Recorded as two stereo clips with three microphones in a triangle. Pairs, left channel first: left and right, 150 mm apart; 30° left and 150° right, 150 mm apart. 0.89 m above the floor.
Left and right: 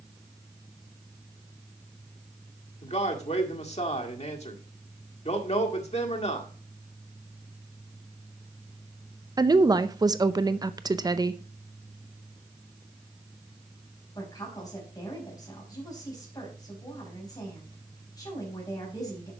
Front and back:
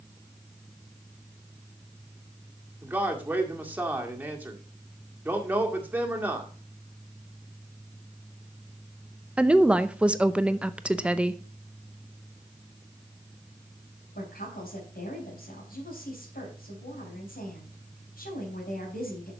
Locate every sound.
2.8 s a man speaking: 135° left, 1.9 m
9.4 s a woman speaking: 75° right, 0.6 m
14.2 s a woman speaking: 25° left, 5 m